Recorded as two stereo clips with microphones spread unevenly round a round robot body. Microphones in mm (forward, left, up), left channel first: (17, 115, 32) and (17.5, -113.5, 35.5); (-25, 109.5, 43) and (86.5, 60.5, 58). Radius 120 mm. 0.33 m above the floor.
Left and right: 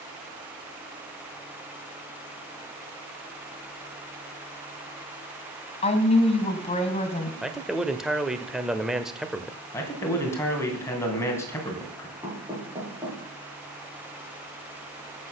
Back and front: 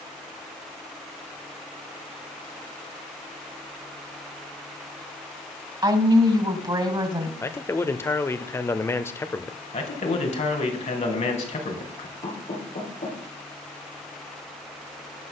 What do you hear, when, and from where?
5.8 s a woman speaking: 30° left, 2.5 m
7.4 s a man speaking: 175° right, 0.9 m
9.7 s a man speaking: 170° left, 3 m
12.2 s knocking: 170° right, 6.5 m